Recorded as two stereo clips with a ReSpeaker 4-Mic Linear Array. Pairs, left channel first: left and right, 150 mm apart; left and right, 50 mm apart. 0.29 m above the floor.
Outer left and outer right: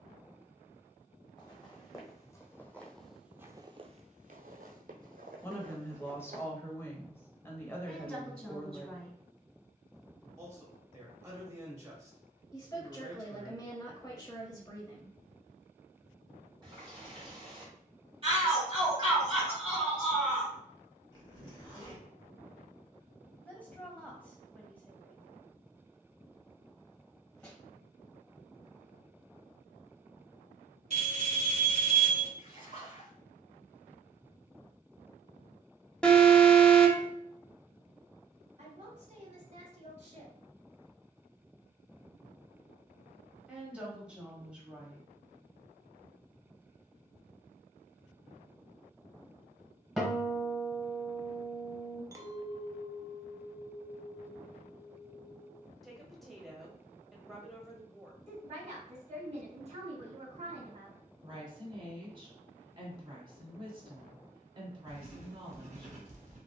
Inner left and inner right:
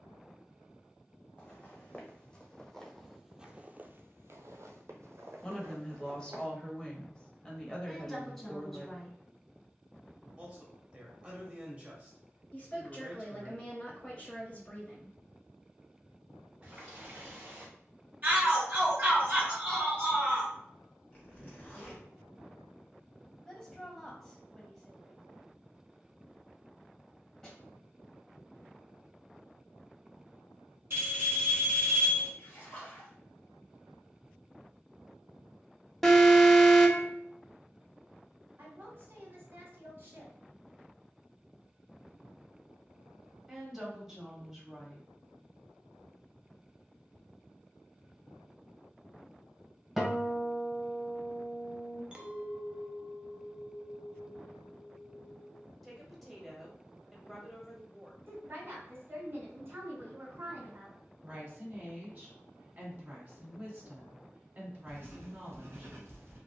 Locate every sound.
1.4 s footsteps: 30° left (ahead or behind), 1.4 m; by 6.4 s 60° right (ahead or behind), 1.5 m
5.4 s a woman speaking: 15° left (ahead or behind), 0.9 m
7.9 s a woman speaking: 10° left (ahead or behind), 1.4 m
10.4 s a man speaking: 20° right (ahead or behind), 0.9 m
12.5 s a woman speaking: 25° left (ahead or behind), 1.2 m
16.6 s a running tap: 30° right (ahead or behind), 2.0 m
18.2 s a shout: 40° right (ahead or behind), 1.8 m
21.1 s a zipper: 30° left (ahead or behind), 1.6 m
23.4 s a woman speaking: 10° left (ahead or behind), 1.3 m
27.4 s a snare drum: 10° left (ahead or behind), 1.5 m
30.9 s a bell: 50° right (ahead or behind), 1.9 m
32.4 s a splash: 40° left (ahead or behind), 1.7 m
36.0 s an alarm: 5° left (ahead or behind), 0.7 m
38.6 s a woman speaking: 50° right (ahead or behind), 1.6 m
43.5 s a woman speaking: 5° right (ahead or behind), 1.5 m
50.0 s a guitar: centre (ahead or behind), 1.2 m
52.1 s a clink: 20° right (ahead or behind), 0.6 m
55.8 s a woman speaking: centre (ahead or behind), 1.0 m
58.3 s a woman speaking: 45° right (ahead or behind), 2 m
61.2 s a woman speaking: 35° right (ahead or behind), 1.8 m
64.9 s writing: 55° right (ahead or behind), 1.4 m